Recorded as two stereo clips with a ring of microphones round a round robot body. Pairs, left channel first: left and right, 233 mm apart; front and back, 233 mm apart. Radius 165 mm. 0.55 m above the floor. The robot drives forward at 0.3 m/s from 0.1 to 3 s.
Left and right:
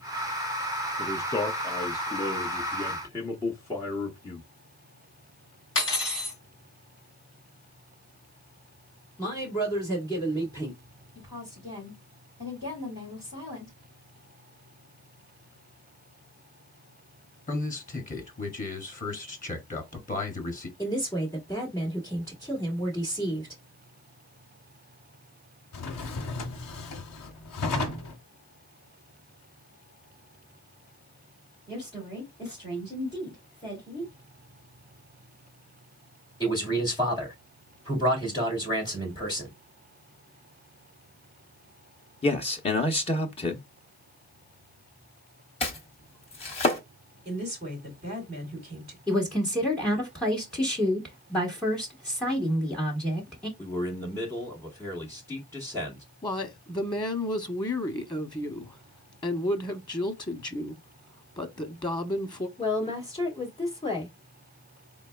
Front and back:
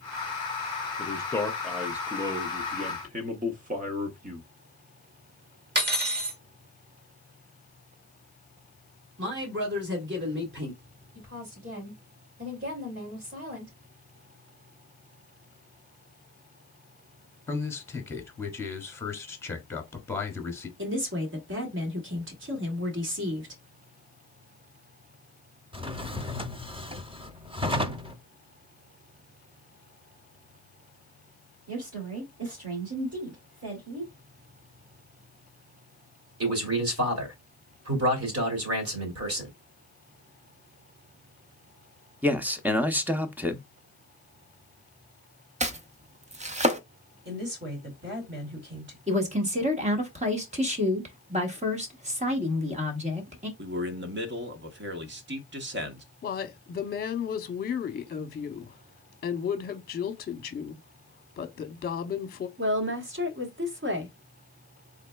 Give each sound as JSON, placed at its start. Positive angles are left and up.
{"t": 1.0, "sound": "a man speaking", "azimuth_deg": 35, "distance_m": 0.7}
{"t": 5.8, "sound": "cutlery clinking", "azimuth_deg": 135, "distance_m": 1.3}
{"t": 9.2, "sound": "a man speaking", "azimuth_deg": 165, "distance_m": 1.9}
{"t": 11.2, "sound": "a woman speaking", "azimuth_deg": 160, "distance_m": 2.5}
{"t": 17.5, "sound": "a man speaking", "azimuth_deg": 70, "distance_m": 1.4}
{"t": 20.8, "sound": "a woman speaking", "azimuth_deg": 170, "distance_m": 1.6}
{"t": 25.7, "sound": "a drawer", "azimuth_deg": 110, "distance_m": 0.8}
{"t": 31.7, "sound": "a woman speaking", "azimuth_deg": 170, "distance_m": 2.5}
{"t": 36.4, "sound": "a man speaking", "azimuth_deg": 165, "distance_m": 2.0}
{"t": 42.2, "sound": "a man speaking", "azimuth_deg": 105, "distance_m": 0.6}
{"t": 45.6, "sound": "chopping", "azimuth_deg": 140, "distance_m": 0.6}
{"t": 47.2, "sound": "a woman speaking", "azimuth_deg": -150, "distance_m": 1.6}
{"t": 49.1, "sound": "a woman speaking", "azimuth_deg": 175, "distance_m": 1.0}
{"t": 53.6, "sound": "a man speaking", "azimuth_deg": 170, "distance_m": 0.9}
{"t": 56.2, "sound": "a woman speaking", "azimuth_deg": 25, "distance_m": 0.8}
{"t": 62.6, "sound": "a woman speaking", "azimuth_deg": 160, "distance_m": 1.3}